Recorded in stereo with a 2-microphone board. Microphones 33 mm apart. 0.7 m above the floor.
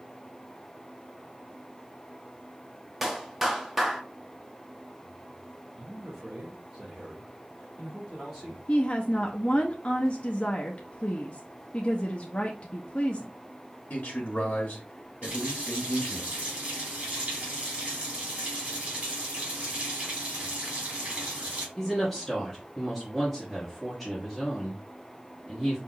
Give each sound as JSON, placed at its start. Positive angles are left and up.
{"t": 3.0, "sound": "a clap", "side_deg": -10, "distance_m": 0.9}
{"t": 5.8, "sound": "a man speaking", "side_deg": -20, "distance_m": 2.5}
{"t": 8.7, "sound": "a woman speaking", "side_deg": 35, "distance_m": 0.7}
{"t": 13.9, "sound": "a man speaking", "side_deg": 60, "distance_m": 1.1}
{"t": 15.2, "sound": "a running tap", "side_deg": -35, "distance_m": 3.0}
{"t": 21.8, "sound": "a woman speaking", "side_deg": -5, "distance_m": 1.4}